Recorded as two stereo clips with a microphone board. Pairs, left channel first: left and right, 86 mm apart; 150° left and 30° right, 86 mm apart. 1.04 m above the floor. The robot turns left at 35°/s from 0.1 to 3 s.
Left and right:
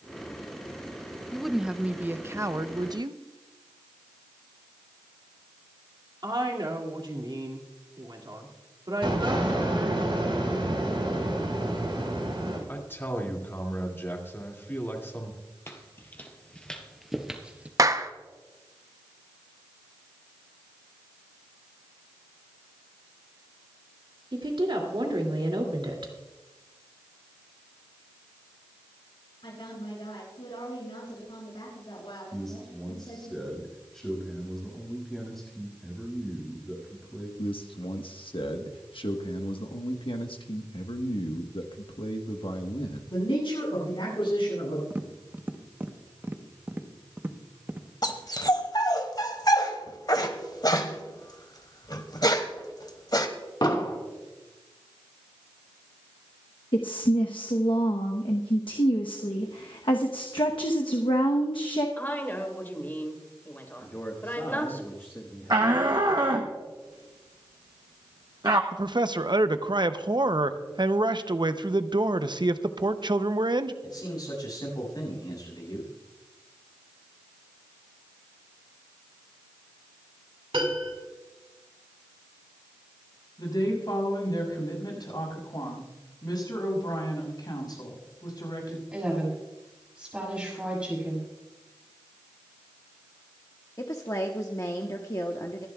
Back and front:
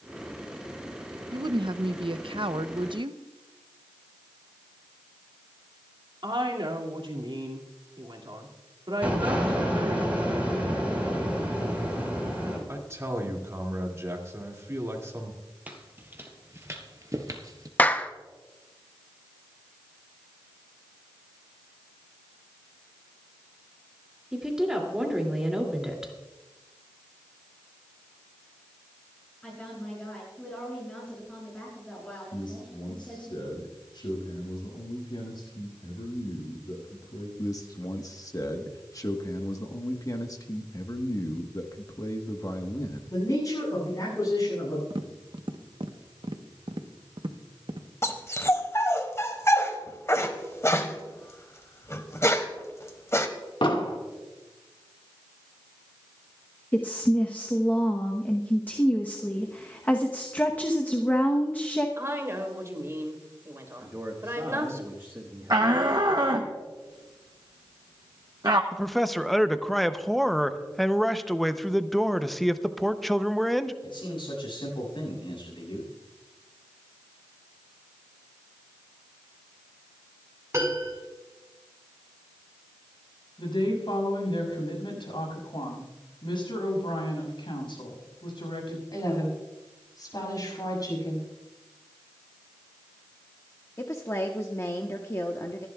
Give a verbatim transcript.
You wouldn't have me be a coward, would you? I know what you mean, he went on, but I don't. I tell you, Comrade Jackson, I feel like some... He picked it up wonderingly and opened it. I found my guide, who had already mounted upon the back of that wild animal. This once said, Chopin was the only pianist he ever knew that could play. This once said, Chopin was the only pianist he ever knew that could play the violin. The nature of the acquisition of a... It sniffs long and continuously as it stretches its round shape. I know what you mean, he went on, but I'm not so... Ah! Ah! The professor uttered a cry of horror and rushed away through the door to see if the poor children were injured. It seems such a simple thing, he answered the youth. The day following their commitment to Occoquan, Mister O'Brien of Council was directed... eleven. Spanish fried chicken. If a slave was maimed or killed under the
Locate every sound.
1.3 s a woman speaking: 5° left, 0.7 m; by 3.2 s 55° right, 0.7 m
6.2 s a woman speaking: 55° right, 2.5 m
9.0 s an explosion: 105° right, 4.5 m
12.7 s a man speaking: 25° left, 2.5 m
15.7 s footsteps: 35° left, 1.8 m; by 17.7 s 25° right, 1.4 m
17.8 s a clap: 140° right, 0.7 m
24.3 s a woman speaking: 115° right, 2.5 m
29.4 s a woman speaking: 70° left, 7 m
32.3 s a man speaking: 175° left, 6 m
37.4 s a man speaking: 100° left, 1.2 m
43.1 s a man speaking: 100° left, 8 m
44.9 s tapping: 25° right, 1.0 m
48.0 s a dog barking: 100° left, 1.1 m
53.6 s an explosion: 130° left, 1.8 m
56.7 s a woman speaking: 80° left, 0.9 m
62.0 s a woman speaking: 25° left, 2 m
63.8 s a man speaking: 30° left, 1.4 m
65.5 s a shout: 65° right, 0.8 m
68.7 s a man speaking: 120° right, 0.6 m
73.8 s a man speaking: 130° left, 7 m
80.5 s a piano: 85° right, 4.5 m
83.4 s a woman speaking: 130° left, 6.5 m
88.9 s a woman speaking: 165° right, 7.5 m
93.8 s a woman speaking: 115° left, 0.9 m